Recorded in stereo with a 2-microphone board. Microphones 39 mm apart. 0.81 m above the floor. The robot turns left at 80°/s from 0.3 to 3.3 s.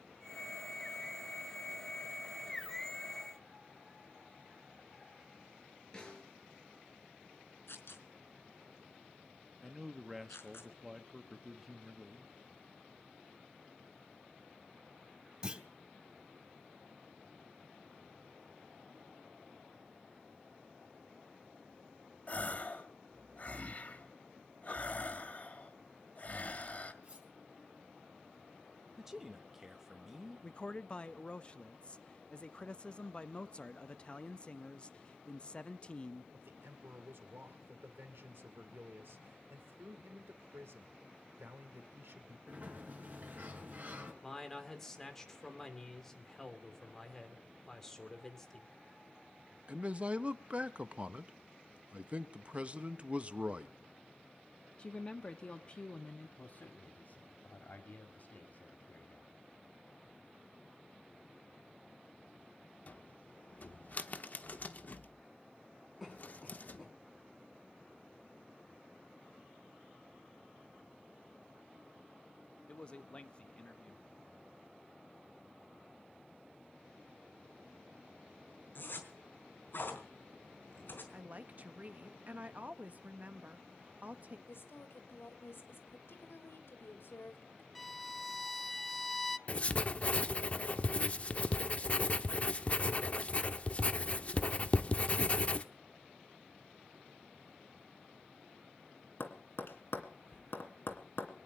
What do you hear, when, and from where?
5.9 s a snare drum: 20° left (ahead or behind), 6.5 m
7.7 s tearing paper: 80° left, 3.5 m
9.6 s a man speaking: centre (ahead or behind), 1.3 m
15.4 s a clunk: 25° right (ahead or behind), 2.5 m
22.3 s a gasp: 40° left (ahead or behind), 1.5 m
27.0 s cutlery clinking: 30° right (ahead or behind), 6 m
29.0 s a man speaking: 10° right (ahead or behind), 1.1 m
30.4 s a man speaking: 30° left (ahead or behind), 0.6 m
36.3 s a man speaking: 80° right, 2 m
42.5 s a sliding door: 45° right (ahead or behind), 5.5 m
44.2 s a man speaking: 10° left (ahead or behind), 3 m
49.7 s a man speaking: 30° right (ahead or behind), 0.8 m
54.8 s a woman speaking: 30° left (ahead or behind), 1.2 m
56.4 s a man speaking: 55° left (ahead or behind), 2.5 m
62.9 s a cupboard door: 50° left (ahead or behind), 1.2 m
66.0 s a cough: centre (ahead or behind), 8.5 m
72.7 s a man speaking: 30° left (ahead or behind), 1.1 m
78.8 s a zipper: 60° left (ahead or behind), 4 m
81.1 s a woman speaking: 40° right (ahead or behind), 1.0 m
84.5 s a woman speaking: 80° left, 3 m
87.8 s a violin: centre (ahead or behind), 0.6 m
89.5 s writing: 35° left (ahead or behind), 1.0 m
99.2 s tapping: 70° left (ahead or behind), 2.5 m